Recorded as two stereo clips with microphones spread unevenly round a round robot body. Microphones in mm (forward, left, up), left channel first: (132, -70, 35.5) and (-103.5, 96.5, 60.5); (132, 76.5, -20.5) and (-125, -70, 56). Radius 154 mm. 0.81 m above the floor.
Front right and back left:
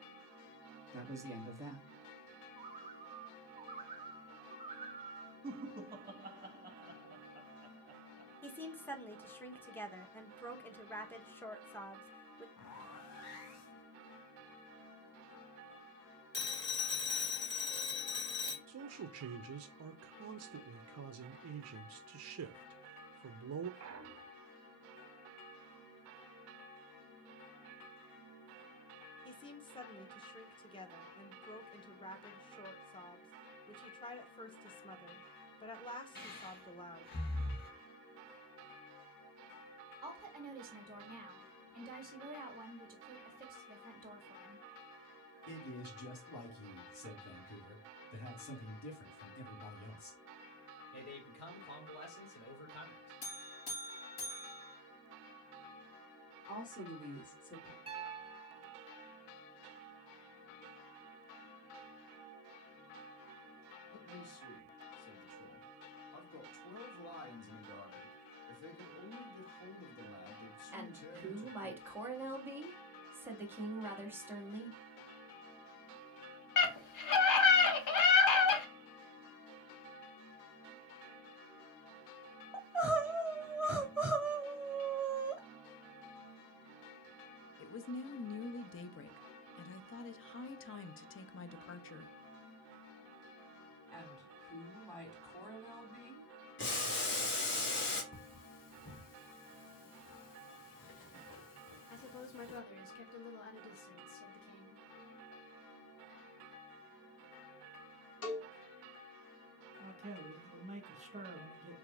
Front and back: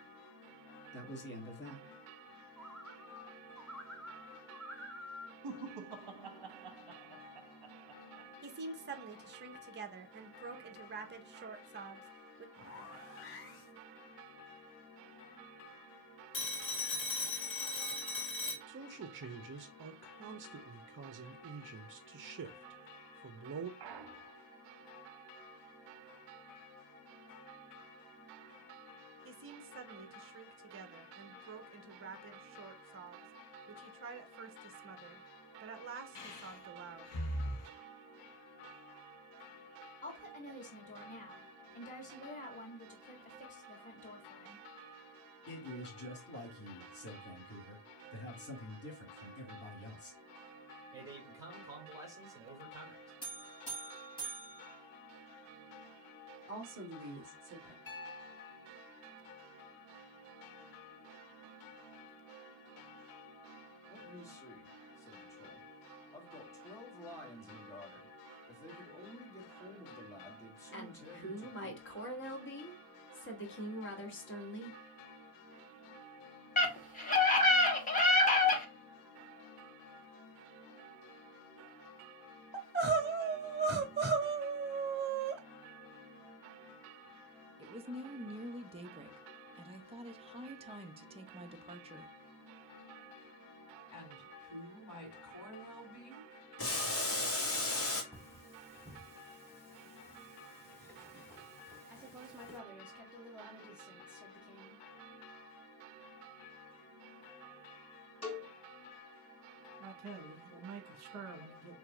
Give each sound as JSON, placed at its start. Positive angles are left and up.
{"t": 0.9, "sound": "a man speaking", "azimuth_deg": 65, "distance_m": 1.4}
{"t": 2.6, "sound": "a bird", "azimuth_deg": 90, "distance_m": 0.7}
{"t": 5.4, "sound": "laughter", "azimuth_deg": -140, "distance_m": 0.8}
{"t": 8.4, "sound": "a woman speaking", "azimuth_deg": -100, "distance_m": 0.8}
{"t": 12.6, "sound": "a zipper", "azimuth_deg": -20, "distance_m": 0.8}
{"t": 16.3, "sound": "a phone ringing", "azimuth_deg": 20, "distance_m": 2.0}
{"t": 18.7, "sound": "a man speaking", "azimuth_deg": 155, "distance_m": 0.6}
{"t": 23.8, "sound": "a clunk", "azimuth_deg": -170, "distance_m": 0.6}
{"t": 29.2, "sound": "a woman speaking", "azimuth_deg": -100, "distance_m": 0.9}
{"t": 36.1, "sound": "breathing", "azimuth_deg": 25, "distance_m": 1.6}
{"t": 40.0, "sound": "a woman speaking", "azimuth_deg": 80, "distance_m": 1.6}
{"t": 45.5, "sound": "a man speaking", "azimuth_deg": -15, "distance_m": 2.5}
{"t": 50.9, "sound": "a man speaking", "azimuth_deg": -70, "distance_m": 3.0}
{"t": 53.2, "sound": "a buzzer", "azimuth_deg": -50, "distance_m": 3.0}
{"t": 56.5, "sound": "a woman speaking", "azimuth_deg": -95, "distance_m": 2.0}
{"t": 57.9, "sound": "a piano", "azimuth_deg": 70, "distance_m": 1.2}
{"t": 63.9, "sound": "a man speaking", "azimuth_deg": -40, "distance_m": 1.8}
{"t": 70.7, "sound": "a woman speaking", "azimuth_deg": 60, "distance_m": 1.6}
{"t": 76.6, "sound": "a scream", "azimuth_deg": -30, "distance_m": 1.5}
{"t": 82.5, "sound": "crying", "azimuth_deg": -135, "distance_m": 0.7}
{"t": 87.6, "sound": "a woman speaking", "azimuth_deg": -70, "distance_m": 0.6}
{"t": 93.9, "sound": "a woman speaking", "azimuth_deg": 45, "distance_m": 2.5}
{"t": 96.6, "sound": "boiling", "azimuth_deg": 10, "distance_m": 1.9}
{"t": 98.1, "sound": "cutlery clinking", "azimuth_deg": -50, "distance_m": 3.0}
{"t": 101.9, "sound": "a woman speaking", "azimuth_deg": -60, "distance_m": 1.1}
{"t": 108.2, "sound": "a cowbell", "azimuth_deg": -40, "distance_m": 3.0}
{"t": 109.8, "sound": "a man speaking", "azimuth_deg": -155, "distance_m": 1.1}